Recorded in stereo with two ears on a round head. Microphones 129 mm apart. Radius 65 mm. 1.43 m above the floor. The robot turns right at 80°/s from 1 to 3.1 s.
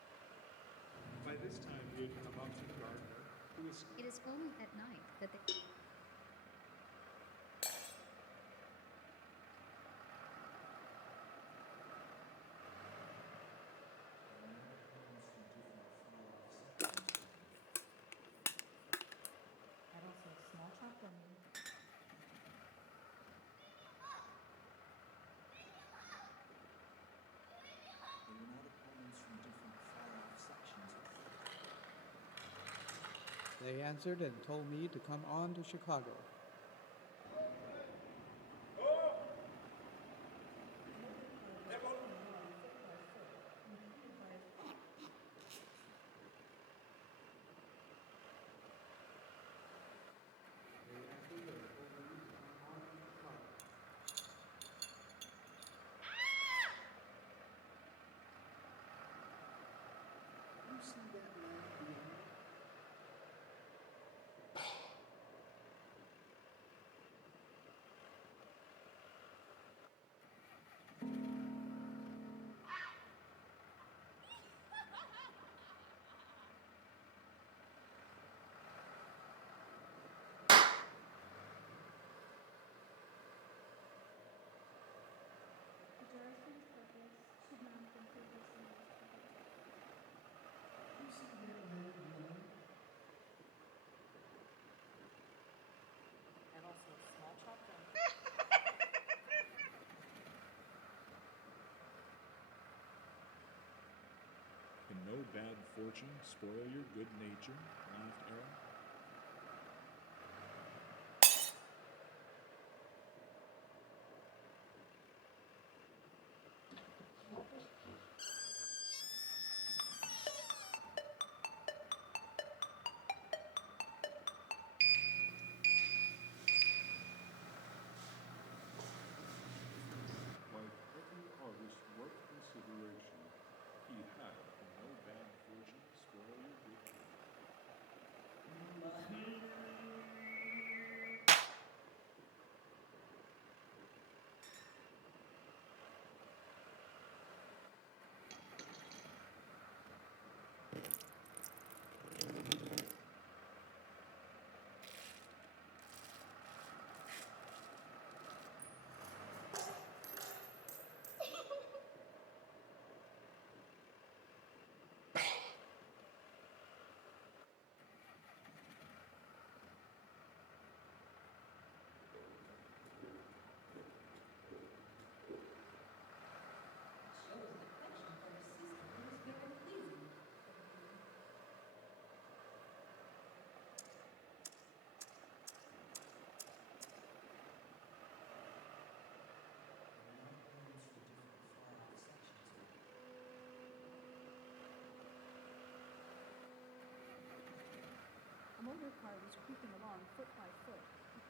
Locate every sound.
1.2 s a man speaking: 75° left, 3.5 m; by 3.9 s 135° right, 3.5 m
4.0 s a woman speaking: 60° left (ahead or behind), 1.0 m
5.5 s a cowbell: 75° left (ahead or behind), 0.6 m
7.6 s breaking glass: 40° left (ahead or behind), 4.5 m
14.3 s a man speaking: 80° left, 8.5 m
16.8 s crushing: 15° left (ahead or behind), 0.5 m
19.9 s a woman speaking: 50° right (ahead or behind), 2.0 m
21.5 s a clink: 5° right (ahead or behind), 2 m
23.6 s a shout: 10° right (ahead or behind), 9 m
28.3 s a man speaking: 45° left (ahead or behind), 2.5 m
31.1 s typing on a keyboard: 15° right (ahead or behind), 6 m
33.6 s a man speaking: 45° left (ahead or behind), 0.8 m
37.2 s a shout: 60° left (ahead or behind), 3.5 m
40.9 s a woman speaking: 65° right (ahead or behind), 7.5 m
44.5 s a zipper: 40° right (ahead or behind), 4 m
50.8 s a man speaking: 15° right (ahead or behind), 5 m
53.6 s a rattle: 45° right (ahead or behind), 2.5 m
56.0 s a scream: 10° right (ahead or behind), 3 m
60.6 s a man speaking: 70° right (ahead or behind), 3 m
64.5 s breathing: 35° left (ahead or behind), 4 m
71.0 s a piano: 40° left (ahead or behind), 2 m
72.6 s a bird: 5° right (ahead or behind), 2.5 m
74.2 s laughter: 30° right (ahead or behind), 2.0 m
80.5 s a clap: 35° right (ahead or behind), 0.8 m
86.0 s a woman speaking: 70° right (ahead or behind), 3 m
90.9 s a man speaking: 70° left (ahead or behind), 9 m
96.5 s a woman speaking: 10° left (ahead or behind), 3.5 m
98.0 s laughter: 35° right (ahead or behind), 0.5 m
104.9 s a man speaking: 55° left (ahead or behind), 1.0 m
111.2 s breaking glass: 45° right (ahead or behind), 1.1 m
116.7 s a squeak: 35° left (ahead or behind), 0.8 m
119.8 s a ringtone: 55° left (ahead or behind), 1.5 m
124.8 s a sliding door: 85° right, 0.5 m
130.5 s a man speaking: 15° left (ahead or behind), 2.5 m
134.6 s a man speaking: 5° right (ahead or behind), 3.5 m
136.9 s a finger snap: 80° right, 9 m
138.5 s singing: 55° left (ahead or behind), 6.5 m
141.3 s a clap: 50° right (ahead or behind), 0.9 m
144.4 s a clink: 65° right (ahead or behind), 8.5 m
148.3 s a dropped coin: 80° right, 6.5 m
150.7 s dripping: 50° right (ahead or behind), 0.8 m
154.8 s crushing: 60° right (ahead or behind), 2.5 m
158.6 s a dropped coin: 25° right (ahead or behind), 8 m
161.2 s a giggle: 10° right (ahead or behind), 3 m
165.2 s breathing: 60° right (ahead or behind), 1.0 m
172.1 s breathing: 80° right, 6.5 m
177.0 s a woman speaking: 65° left (ahead or behind), 9.5 m
183.8 s ticking: 20° right (ahead or behind), 2.5 m
190.0 s a man speaking: 75° left (ahead or behind), 9 m
192.8 s a flute: 5° right (ahead or behind), 6 m
198.6 s a woman speaking: 15° right (ahead or behind), 2 m